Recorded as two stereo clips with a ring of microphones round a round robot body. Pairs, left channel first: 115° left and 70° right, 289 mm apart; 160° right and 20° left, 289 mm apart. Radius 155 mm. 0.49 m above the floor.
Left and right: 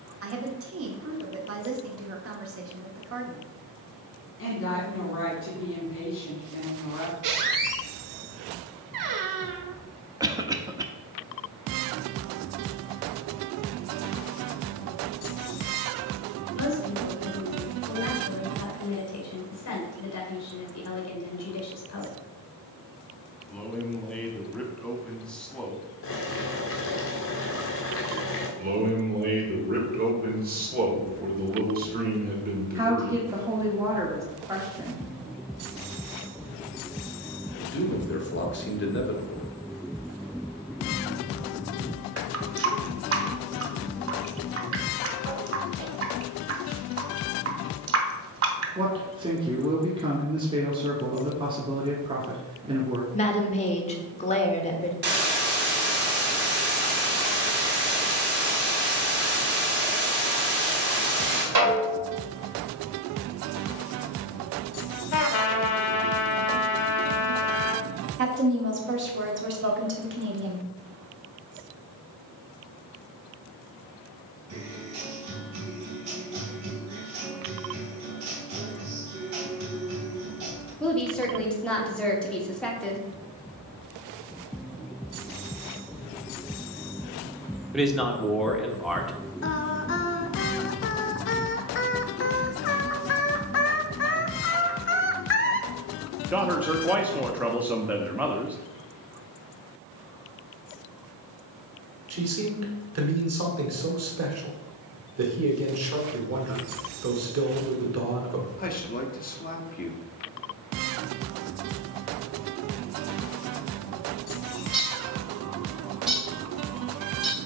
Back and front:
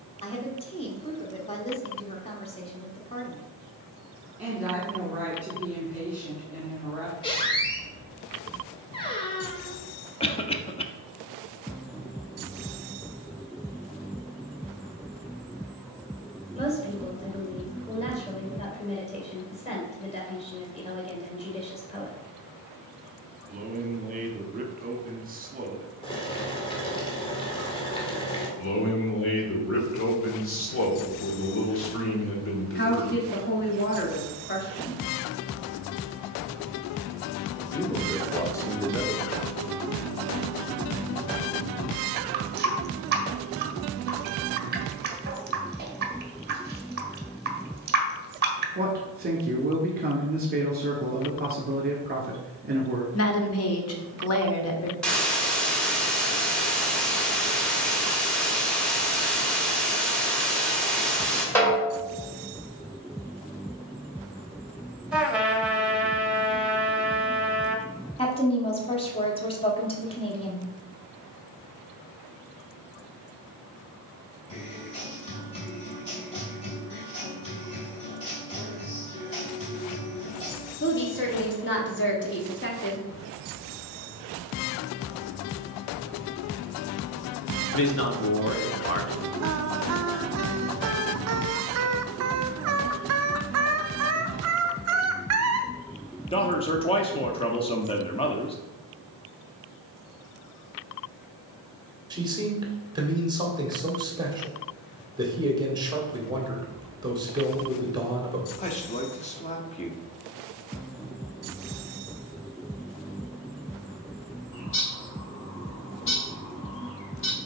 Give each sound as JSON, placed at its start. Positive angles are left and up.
{"t": 0.2, "sound": "a woman speaking", "azimuth_deg": -90, "distance_m": 1.4}
{"t": 4.4, "sound": "a woman speaking", "azimuth_deg": 105, "distance_m": 1.7}
{"t": 7.2, "sound": "a squeak", "azimuth_deg": -85, "distance_m": 0.8}
{"t": 10.2, "sound": "a cough", "azimuth_deg": -125, "distance_m": 0.7}
{"t": 16.6, "sound": "a woman speaking", "azimuth_deg": 135, "distance_m": 2.5}
{"t": 23.5, "sound": "a man speaking", "azimuth_deg": 30, "distance_m": 1.2}
{"t": 26.0, "sound": "boiling", "azimuth_deg": 135, "distance_m": 1.5}
{"t": 28.6, "sound": "a man speaking", "azimuth_deg": -120, "distance_m": 1.7}
{"t": 32.8, "sound": "a woman speaking", "azimuth_deg": -140, "distance_m": 1.3}
{"t": 37.6, "sound": "a man speaking", "azimuth_deg": 130, "distance_m": 1.2}
{"t": 42.2, "sound": "a running tap", "azimuth_deg": -30, "distance_m": 1.0}
{"t": 48.8, "sound": "a man speaking", "azimuth_deg": -5, "distance_m": 1.5}
{"t": 53.1, "sound": "a woman speaking", "azimuth_deg": 175, "distance_m": 1.2}
{"t": 55.0, "sound": "a hiss", "azimuth_deg": -75, "distance_m": 1.6}
{"t": 61.5, "sound": "a snare drum", "azimuth_deg": -75, "distance_m": 2.0}
{"t": 65.1, "sound": "a trumpet", "azimuth_deg": 110, "distance_m": 1.0}
{"t": 68.2, "sound": "a woman speaking", "azimuth_deg": -95, "distance_m": 1.4}
{"t": 74.5, "sound": "a guitar", "azimuth_deg": -90, "distance_m": 3.0}
{"t": 80.8, "sound": "a woman speaking", "azimuth_deg": -165, "distance_m": 1.6}
{"t": 87.7, "sound": "a man speaking", "azimuth_deg": -155, "distance_m": 1.1}
{"t": 89.4, "sound": "singing", "azimuth_deg": 60, "distance_m": 0.5}
{"t": 96.3, "sound": "a man speaking", "azimuth_deg": -140, "distance_m": 0.8}
{"t": 102.1, "sound": "a man speaking", "azimuth_deg": -50, "distance_m": 1.7}
{"t": 108.6, "sound": "a man speaking", "azimuth_deg": 150, "distance_m": 1.0}
{"t": 114.5, "sound": "a bird", "azimuth_deg": -155, "distance_m": 1.7}